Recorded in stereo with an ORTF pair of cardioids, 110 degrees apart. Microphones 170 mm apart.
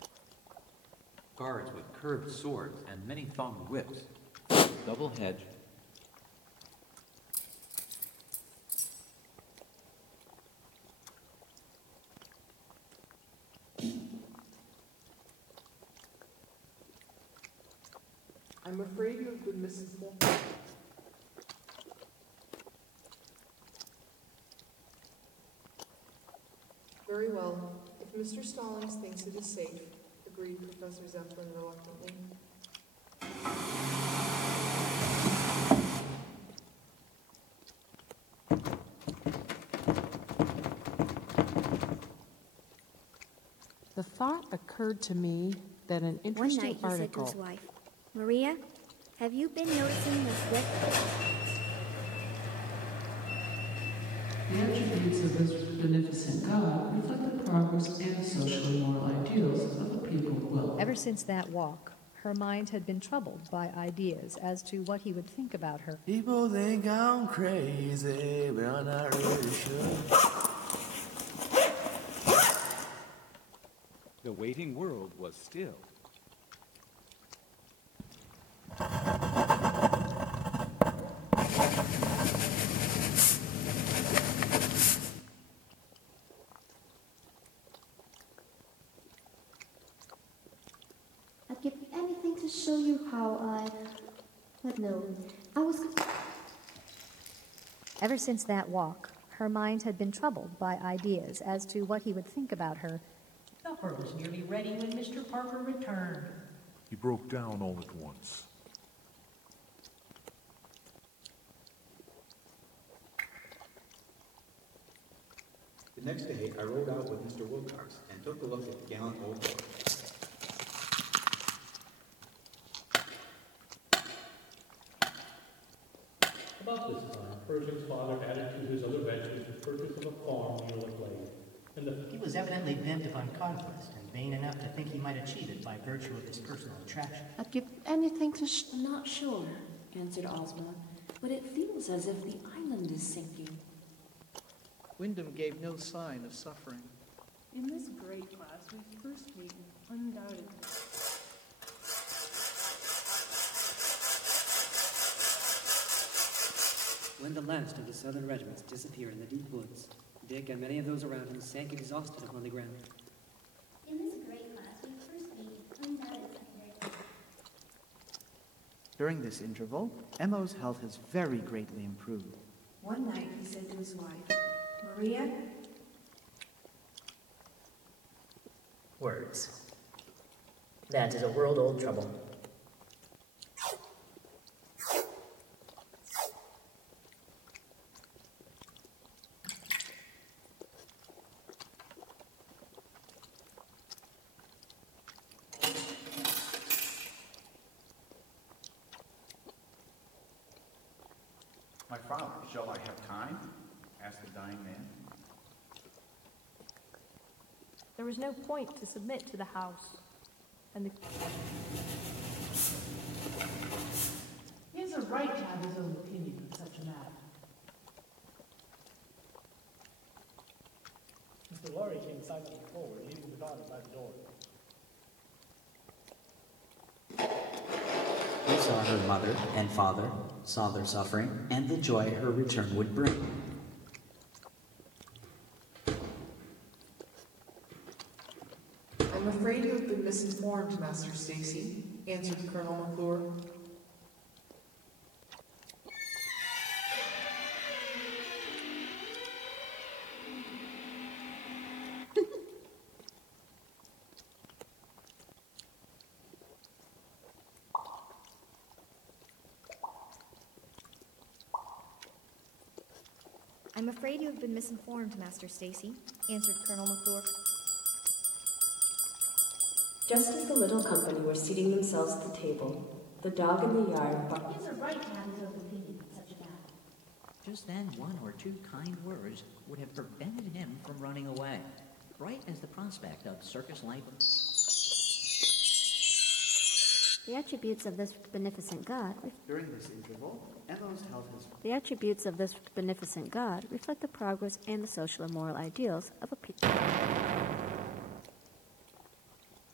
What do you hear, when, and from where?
1.4 s a man speaking: straight ahead, 4 m; by 5.5 s 45° left, 1.5 m
4.5 s a whoosh: 30° left, 0.6 m
7.3 s keys jangling: 20° left, 3.5 m
13.8 s a snare drum: 40° right, 3.5 m
18.6 s a woman speaking: 5° right, 3.5 m
20.2 s a gunshot: 65° right, 0.9 m
27.1 s a woman speaking: 30° right, 5 m
33.2 s a hair dryer: straight ahead, 5 m
35.0 s a drawer: 15° right, 1.8 m
38.5 s a rattle: 70° left, 0.7 m
44.0 s a woman speaking: 25° left, 0.7 m
46.4 s a woman speaking: 60° right, 0.7 m
49.6 s a squeak: 55° left, 4 m
54.5 s a woman speaking: 55° left, 10 m
60.8 s a woman speaking: 45° left, 0.8 m
66.1 s singing: 50° right, 1.5 m
69.1 s a zipper: 40° left, 2.0 m
74.2 s a man speaking: 45° left, 0.8 m
78.0 s writing: 5° right, 1.8 m
81.4 s writing: 55° left, 0.7 m
91.5 s a woman speaking: 5° right, 3.5 m
96.0 s frying: 55° left, 7.5 m
98.0 s a woman speaking: 15° right, 0.6 m
103.6 s a man speaking: 5° left, 7.5 m
106.9 s a man speaking: 15° left, 1.1 m
113.2 s a whoosh: 35° right, 4.5 m
116.0 s a man speaking: 25° right, 5 m
119.4 s tearing paper: 35° right, 1.3 m
122.9 s a clunk: 5° left, 1.8 m
126.6 s a man speaking: 60° left, 5.5 m
132.1 s a man speaking: 20° right, 8.5 m
137.4 s a woman speaking: 5° right, 2 m
138.7 s a woman speaking: 65° left, 3.5 m
145.0 s a man speaking: 5° left, 2.0 m
147.5 s a woman speaking: 15° left, 3.5 m
150.6 s sawing: 20° left, 3.5 m
157.2 s a man speaking: 40° right, 3 m
163.8 s a woman speaking: 55° left, 9 m
166.8 s chopping: 45° left, 10 m
169.0 s a man speaking: straight ahead, 1.6 m
172.8 s a woman speaking: 20° left, 7 m
174.3 s a guitar: 50° right, 1.4 m
179.0 s a man speaking: 15° right, 5 m
183.6 s tape being pulled: 45° right, 1.2 m
189.4 s a splash: 30° left, 1.6 m
195.5 s a dropped coin: 20° right, 9 m
201.9 s a man speaking: 10° left, 9 m
208.0 s a woman speaking: 10° left, 1.5 m
211.0 s writing: 40° left, 5.5 m
214.7 s a woman speaking: 20° left, 8 m
221.5 s a man speaking: 10° right, 6 m
227.1 s dishes clattering: 60° left, 9 m
228.5 s a man speaking: 20° left, 4 m
233.1 s a thud: 35° right, 4 m
239.1 s a woman speaking: 20° right, 7 m
245.9 s a squeak: 45° left, 1.5 m
252.2 s a giggle: straight ahead, 1.5 m
257.7 s a pop: 45° left, 3.5 m
263.7 s a woman speaking: 45° right, 1.4 m
266.2 s a bell: straight ahead, 0.6 m
270.1 s a woman speaking: 35° left, 6 m
274.5 s a woman speaking: 30° left, 7.5 m
277.4 s a man speaking: 65° left, 2.0 m
284.2 s a chime: 40° left, 0.6 m
287.3 s a woman speaking: 15° left, 0.8 m
289.5 s a man speaking: 65° left, 3.5 m
291.6 s a woman speaking: 15° left, 0.5 m
296.6 s an explosion: 45° right, 1.0 m